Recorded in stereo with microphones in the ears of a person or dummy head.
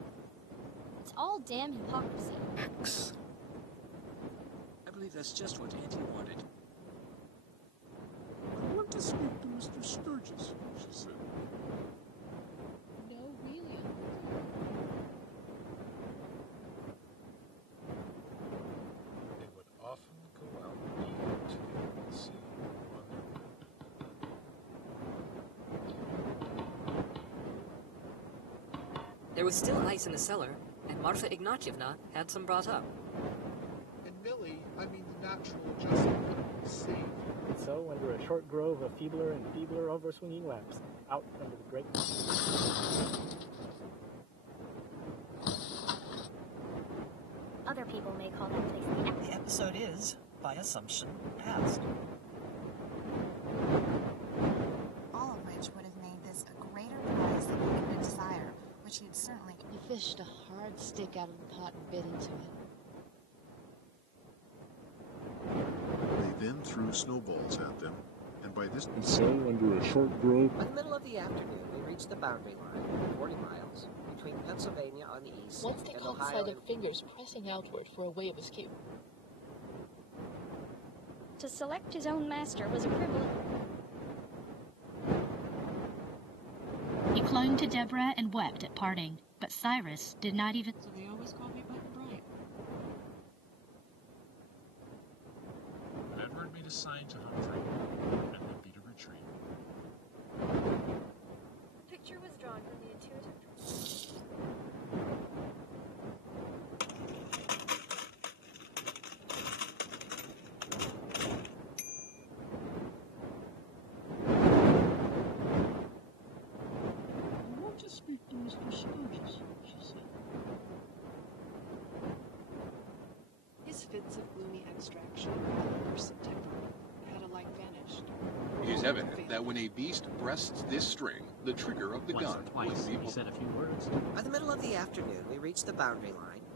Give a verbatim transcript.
It's all damn hypocrisy. X. I believe that's just what Auntie wanted. I want to speak to Mister Sturgis, she said. No, really? They would often go out together and see on their boat. There was still ice in the cellar, and Marfa Ignatyevna had some brought up. And Millie, I mean the natural adjustment, was saved. And so, under a short grove of feebler and feebler over-swinging lamps, out under the great... Other people may call that place the... The episode is, by assumption, past. All of which would have made this a greater prize than he could desire, which he had certainly... He fished a hard stick out of the pot and bit into it. They then threw snowballs at them, and by this... And so, under a short grove... By the middle of the afternoon, they reached the boundary line, forty miles, between Pennsylvania on the east Once they and Ohio... Once they caught their fingers pressing outward for a way of escape. To select his own master was a privilege. He clung to Deborah and wept at parting, but Cyrus did not even... So they always call me Button Bright. But Edward made a sign to Humphrey, and then beat a retreat. The picture was drawn from the intuitive... Speak to Mister Sturgis, she said. His fits of gloomy abstraction for September had alike vanished. It is evident that when a beast breasts this string, the trigger of the Once gun... Twice, he said a few words. By the middle of the afternoon, we reached the boundary line.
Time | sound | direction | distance
1.0 | a woman speaking | 25° right (ahead or behind) | ?
2.6 | whispering | 5° left (ahead or behind) | ?
4.9 | a man speaking | 75° right (ahead or behind) | ?
8.6 | a man speaking | 75° right (ahead or behind) | ?
12.9 | a woman speaking | 25° left (ahead or behind) | ?
19.4 | a man speaking | 5° left (ahead or behind) | ?
23.4 | tapping | centre (ahead or behind) | ?
29.4 | a man speaking | 45° right (ahead or behind) | ?
34.0 | a woman speaking | 60° left (ahead or behind) | ?
37.5 | a man speaking | 10° right (ahead or behind) | ?
41.9 | breaking glass | 60° left (ahead or behind) | ?
47.7 | a woman speaking | 15° right (ahead or behind) | ?
49.2 | a man speaking | 40° right (ahead or behind) | ?
55.1 | a woman speaking | 70° right (ahead or behind) | ?
59.7 | a woman speaking | 35° right (ahead or behind) | ?
66.2 | a man speaking | 65° left (ahead or behind) | ?
69.0 | a man speaking | 55° right (ahead or behind) | ?
70.6 | a man speaking | 25° right (ahead or behind) | ?
75.6 | a woman speaking | 30° left (ahead or behind) | ?
81.4 | a woman speaking | centre (ahead or behind) | ?
87.2 | a woman speaking | centre (ahead or behind) | ?
90.8 | a woman speaking | 30° right (ahead or behind) | ?
96.1 | a man speaking | 75° left (ahead or behind) | ?
101.8 | a woman speaking | 10° right (ahead or behind) | ?
103.6 | a dropped coin | 55° right (ahead or behind) | ?
106.8 | a dropped coin | 50° left (ahead or behind) | ?
111.8 | a bicycle bell | 70° left (ahead or behind) | ?
117.4 | a man speaking | 30° left (ahead or behind) | ?
123.7 | a woman speaking | 45° right (ahead or behind) | ?
128.6 | a man speaking | 10° right (ahead or behind) | ?
132.1 | a man speaking | 80° left | ?
134.2 | a man speaking | 65° right (ahead or behind) | ?